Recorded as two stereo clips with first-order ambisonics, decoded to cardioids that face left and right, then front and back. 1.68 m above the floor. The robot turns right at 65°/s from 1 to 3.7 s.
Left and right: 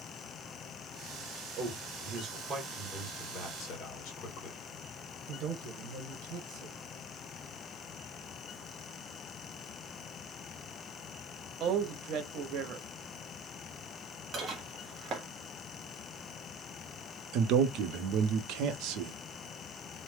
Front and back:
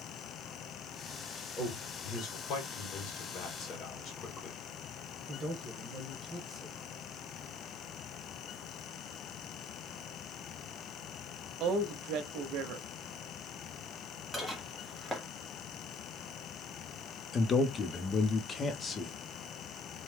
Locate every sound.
1.6 s a man speaking: 85° right, 1.4 m; by 4.6 s 55° left, 1.4 m
5.3 s a man speaking: 110° right, 1.5 m
11.6 s a man speaking: 135° right, 0.7 m
14.3 s dishes clattering: 80° right, 1.0 m
17.3 s a man speaking: 65° right, 0.6 m